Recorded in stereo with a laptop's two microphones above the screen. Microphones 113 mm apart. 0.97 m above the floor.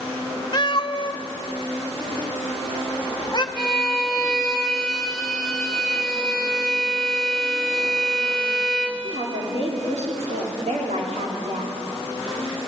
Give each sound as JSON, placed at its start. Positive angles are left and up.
{"t": 0.5, "sound": "a cat meowing", "side_deg": 40, "distance_m": 0.7}
{"t": 3.5, "sound": "a violin", "side_deg": -5, "distance_m": 3.0}
{"t": 9.0, "sound": "a woman speaking", "side_deg": -75, "distance_m": 2.5}